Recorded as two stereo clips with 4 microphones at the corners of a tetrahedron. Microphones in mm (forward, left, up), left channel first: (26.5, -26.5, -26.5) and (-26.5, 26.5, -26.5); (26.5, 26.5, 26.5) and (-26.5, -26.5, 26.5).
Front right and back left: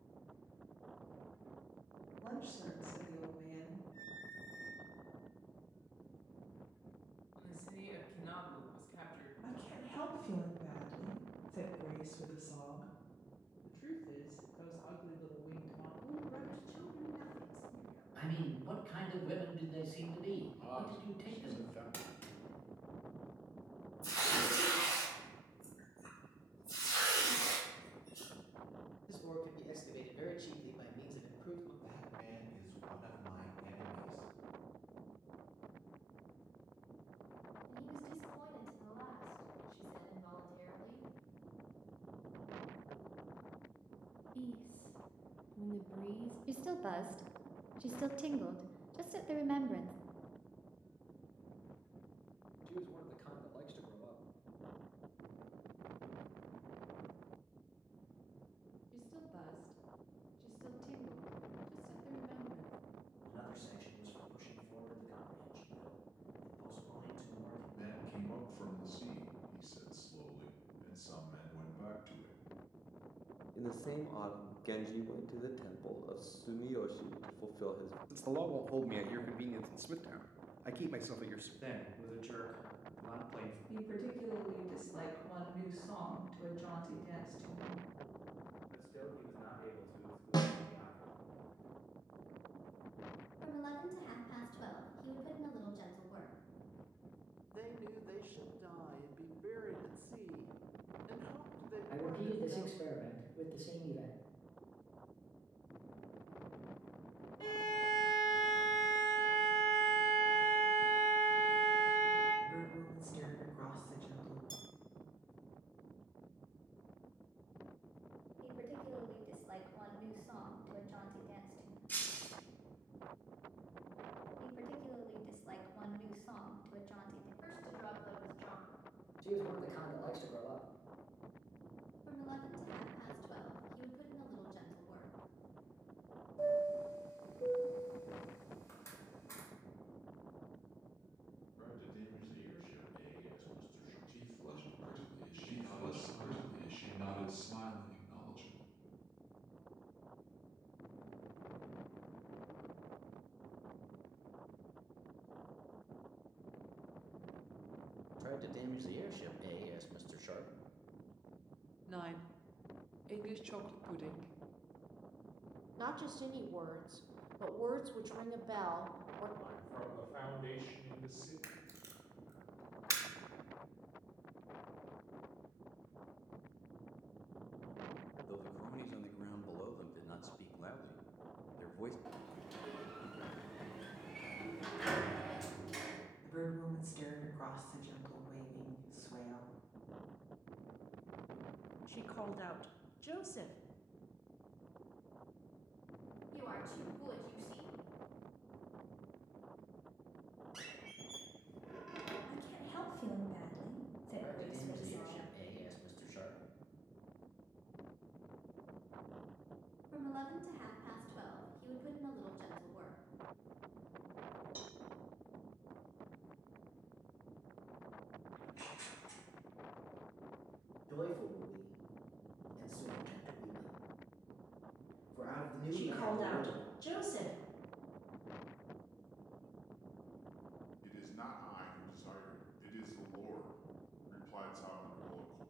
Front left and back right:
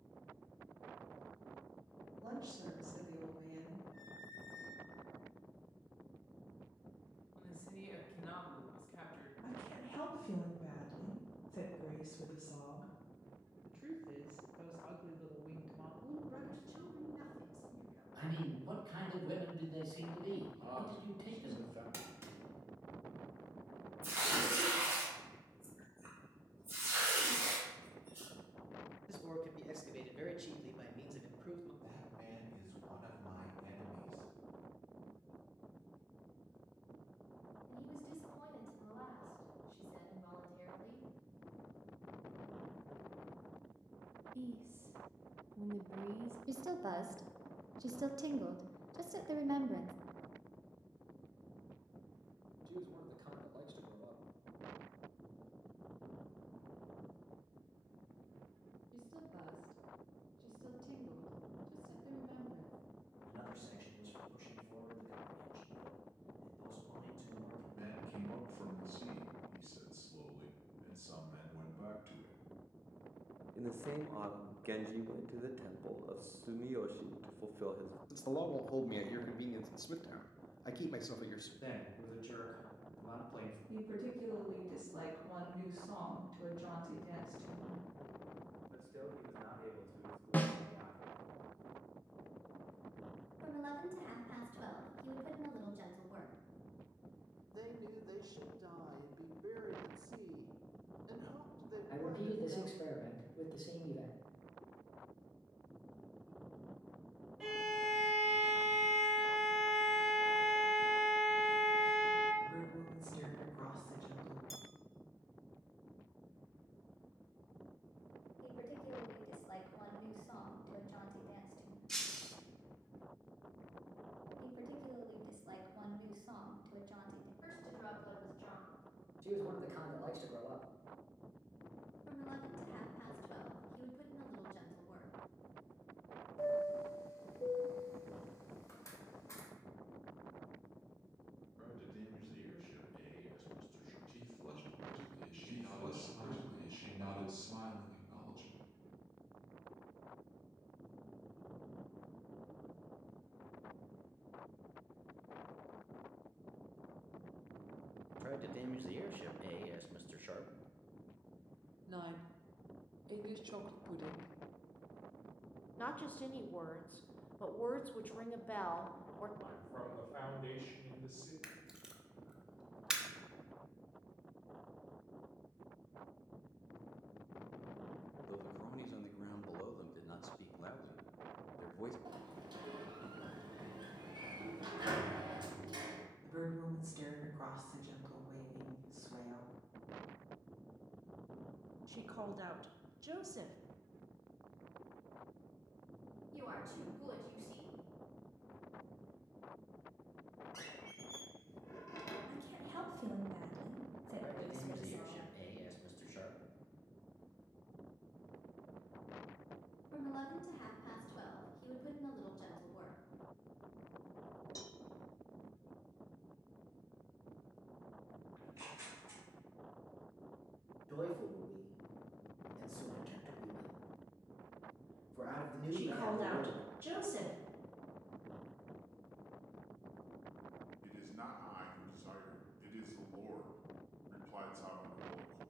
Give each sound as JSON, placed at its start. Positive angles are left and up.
{"t": 2.2, "sound": "a woman speaking", "azimuth_deg": -105, "distance_m": 2.0}
{"t": 3.9, "sound": "a squeak", "azimuth_deg": 0, "distance_m": 3.0}
{"t": 7.4, "sound": "a woman speaking", "azimuth_deg": -30, "distance_m": 2.0}
{"t": 9.4, "sound": "a woman speaking", "azimuth_deg": 20, "distance_m": 1.1}
{"t": 13.7, "sound": "a woman speaking", "azimuth_deg": -60, "distance_m": 0.7}
{"t": 16.0, "sound": "a woman speaking", "azimuth_deg": -95, "distance_m": 2.5}
{"t": 18.1, "sound": "a man speaking", "azimuth_deg": -120, "distance_m": 2.5}
{"t": 20.6, "sound": "a man speaking", "azimuth_deg": -130, "distance_m": 1.7}
{"t": 21.9, "sound": "crumpling", "azimuth_deg": -100, "distance_m": 1.0}
{"t": 24.0, "sound": "tearing paper", "azimuth_deg": -80, "distance_m": 1.8}
{"t": 29.1, "sound": "a man speaking", "azimuth_deg": -50, "distance_m": 1.2}
{"t": 31.8, "sound": "a man speaking", "azimuth_deg": -90, "distance_m": 3.5}
{"t": 37.7, "sound": "a woman speaking", "azimuth_deg": -10, "distance_m": 2.0}
{"t": 44.4, "sound": "a woman speaking", "azimuth_deg": -100, "distance_m": 0.5}
{"t": 46.5, "sound": "a woman speaking", "azimuth_deg": -155, "distance_m": 0.6}
{"t": 52.7, "sound": "a man speaking", "azimuth_deg": -120, "distance_m": 0.9}
{"t": 58.9, "sound": "a woman speaking", "azimuth_deg": -140, "distance_m": 0.8}
{"t": 63.3, "sound": "a man speaking", "azimuth_deg": -95, "distance_m": 3.5}
{"t": 67.8, "sound": "a man speaking", "azimuth_deg": -80, "distance_m": 1.7}
{"t": 73.5, "sound": "a man speaking", "azimuth_deg": -80, "distance_m": 0.6}
{"t": 78.1, "sound": "a man speaking", "azimuth_deg": 75, "distance_m": 0.5}
{"t": 81.6, "sound": "a man speaking", "azimuth_deg": 50, "distance_m": 1.5}
{"t": 83.7, "sound": "a woman speaking", "azimuth_deg": -125, "distance_m": 2.5}
{"t": 88.7, "sound": "a man speaking", "azimuth_deg": -85, "distance_m": 2.5}
{"t": 90.3, "sound": "a snare drum", "azimuth_deg": -20, "distance_m": 0.5}
{"t": 93.4, "sound": "a woman speaking", "azimuth_deg": -70, "distance_m": 1.6}
{"t": 97.5, "sound": "a woman speaking", "azimuth_deg": -160, "distance_m": 0.7}
{"t": 101.9, "sound": "a man speaking", "azimuth_deg": 20, "distance_m": 1.8}
{"t": 107.4, "sound": "a violin", "azimuth_deg": -55, "distance_m": 1.5}
{"t": 112.4, "sound": "a woman speaking", "azimuth_deg": 5, "distance_m": 2.5}
{"t": 114.5, "sound": "a bell", "azimuth_deg": -45, "distance_m": 0.7}
{"t": 118.4, "sound": "a woman speaking", "azimuth_deg": 65, "distance_m": 1.8}
{"t": 121.9, "sound": "breaking glass", "azimuth_deg": -30, "distance_m": 0.7}
{"t": 124.4, "sound": "a woman speaking", "azimuth_deg": -125, "distance_m": 1.1}
{"t": 127.4, "sound": "a woman speaking", "azimuth_deg": 15, "distance_m": 2.5}
{"t": 129.2, "sound": "a man speaking", "azimuth_deg": -85, "distance_m": 1.5}
{"t": 132.1, "sound": "a woman speaking", "azimuth_deg": -10, "distance_m": 1.4}
{"t": 136.4, "sound": "a chime", "azimuth_deg": 0, "distance_m": 1.2}
{"t": 141.6, "sound": "a man speaking", "azimuth_deg": -45, "distance_m": 1.7}
{"t": 144.1, "sound": "a man speaking", "azimuth_deg": -40, "distance_m": 2.5}
{"t": 145.4, "sound": "a man speaking", "azimuth_deg": -120, "distance_m": 2.0}
{"t": 158.2, "sound": "a man speaking", "azimuth_deg": 160, "distance_m": 0.6}
{"t": 161.9, "sound": "a woman speaking", "azimuth_deg": -145, "distance_m": 0.6}
{"t": 165.8, "sound": "a woman speaking", "azimuth_deg": 115, "distance_m": 0.6}
{"t": 169.4, "sound": "a man speaking", "azimuth_deg": -10, "distance_m": 2.5}
{"t": 171.4, "sound": "a camera shutter", "azimuth_deg": 150, "distance_m": 0.9}
{"t": 178.3, "sound": "a man speaking", "azimuth_deg": 5, "distance_m": 0.6}
{"t": 182.1, "sound": "a sliding door", "azimuth_deg": -135, "distance_m": 0.8}
{"t": 186.2, "sound": "a woman speaking", "azimuth_deg": -95, "distance_m": 2.5}
{"t": 191.9, "sound": "a woman speaking", "azimuth_deg": -100, "distance_m": 0.5}
{"t": 196.3, "sound": "a woman speaking", "azimuth_deg": -95, "distance_m": 2.5}
{"t": 200.5, "sound": "a squeak", "azimuth_deg": 50, "distance_m": 1.1}
{"t": 202.3, "sound": "a woman speaking", "azimuth_deg": -95, "distance_m": 1.5}
{"t": 204.2, "sound": "a man speaking", "azimuth_deg": -5, "distance_m": 1.4}
{"t": 209.9, "sound": "a woman speaking", "azimuth_deg": 75, "distance_m": 1.1}
{"t": 214.6, "sound": "a cowbell", "azimuth_deg": 75, "distance_m": 0.5}
{"t": 218.4, "sound": "tearing paper", "azimuth_deg": -90, "distance_m": 3.5}
{"t": 220.9, "sound": "a man speaking", "azimuth_deg": -50, "distance_m": 2.0}
{"t": 225.7, "sound": "a woman speaking", "azimuth_deg": -75, "distance_m": 2.0}
{"t": 230.8, "sound": "a man speaking", "azimuth_deg": -85, "distance_m": 1.3}